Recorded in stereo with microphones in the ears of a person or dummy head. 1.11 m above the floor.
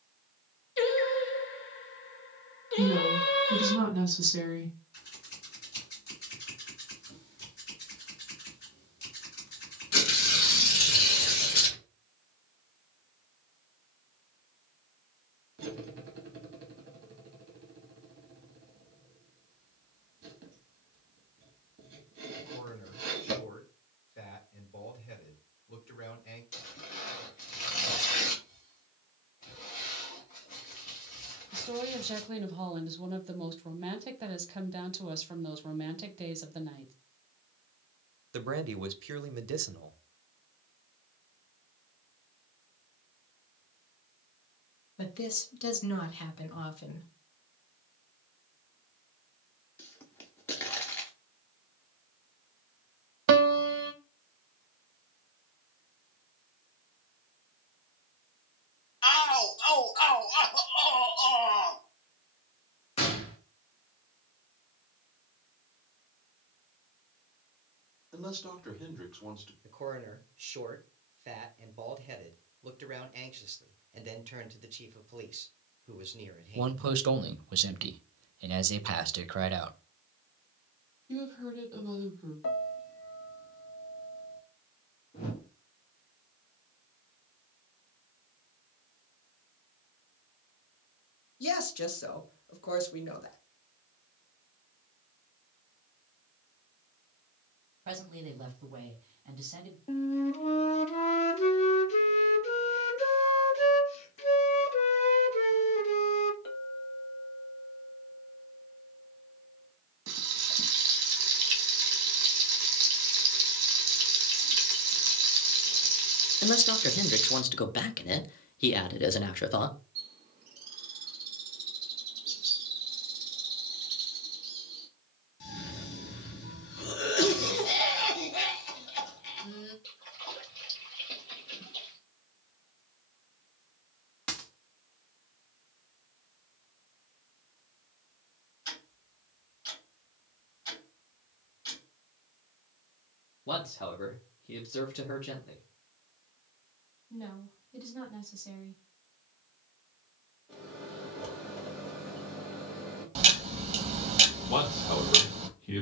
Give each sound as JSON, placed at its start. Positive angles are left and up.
{"t": 0.8, "sound": "singing", "side_deg": 50, "distance_m": 0.5}
{"t": 2.8, "sound": "a woman speaking", "side_deg": -55, "distance_m": 1.4}
{"t": 4.9, "sound": "scissors", "side_deg": 60, "distance_m": 1.7}
{"t": 9.9, "sound": "tearing paper", "side_deg": 85, "distance_m": 1.0}
{"t": 15.6, "sound": "cutlery clinking", "side_deg": -60, "distance_m": 1.2}
{"t": 22.4, "sound": "a man speaking", "side_deg": 55, "distance_m": 1.6}
{"t": 26.5, "sound": "tearing paper", "side_deg": 40, "distance_m": 0.8}
{"t": 31.5, "sound": "a woman speaking", "side_deg": -20, "distance_m": 0.6}
{"t": 38.3, "sound": "a man speaking", "side_deg": -70, "distance_m": 0.6}
{"t": 45.0, "sound": "a woman speaking", "side_deg": 75, "distance_m": 1.0}
{"t": 49.8, "sound": "a pop", "side_deg": 15, "distance_m": 0.6}
{"t": 53.3, "sound": "a piano", "side_deg": -75, "distance_m": 0.5}
{"t": 59.0, "sound": "a shout", "side_deg": 25, "distance_m": 0.5}
{"t": 63.0, "sound": "a gunshot", "side_deg": 30, "distance_m": 1.0}
{"t": 68.1, "sound": "a man speaking", "side_deg": 0, "distance_m": 1.6}
{"t": 69.6, "sound": "a man speaking", "side_deg": -35, "distance_m": 0.8}
{"t": 76.5, "sound": "a man speaking", "side_deg": -85, "distance_m": 0.5}
{"t": 81.1, "sound": "a woman speaking", "side_deg": -20, "distance_m": 1.8}
{"t": 82.4, "sound": "a piano", "side_deg": 75, "distance_m": 0.7}
{"t": 85.1, "sound": "a whoosh", "side_deg": 35, "distance_m": 1.4}
{"t": 91.4, "sound": "a woman speaking", "side_deg": 75, "distance_m": 0.9}
{"t": 97.8, "sound": "a man speaking", "side_deg": -40, "distance_m": 1.8}
{"t": 99.9, "sound": "a flute", "side_deg": 30, "distance_m": 0.5}
{"t": 106.5, "sound": "a clink", "side_deg": 55, "distance_m": 0.9}
{"t": 110.1, "sound": "frying", "side_deg": -70, "distance_m": 1.0}
{"t": 116.4, "sound": "a man speaking", "side_deg": 45, "distance_m": 0.5}
{"t": 120.0, "sound": "a bird", "side_deg": -30, "distance_m": 0.6}
{"t": 125.4, "sound": "a cough", "side_deg": 55, "distance_m": 1.1}
{"t": 129.8, "sound": "a splash", "side_deg": 20, "distance_m": 1.3}
{"t": 134.3, "sound": "a dropped coin", "side_deg": 10, "distance_m": 0.7}
{"t": 138.7, "sound": "ticking", "side_deg": 15, "distance_m": 1.9}
{"t": 143.5, "sound": "a man speaking", "side_deg": 50, "distance_m": 0.8}
{"t": 147.1, "sound": "a woman speaking", "side_deg": 5, "distance_m": 2.0}
{"t": 150.5, "sound": "a microwave", "side_deg": 0, "distance_m": 1.3}
{"t": 153.2, "sound": "ticking", "side_deg": -40, "distance_m": 0.5}
{"t": 154.5, "sound": "a man speaking", "side_deg": 35, "distance_m": 0.9}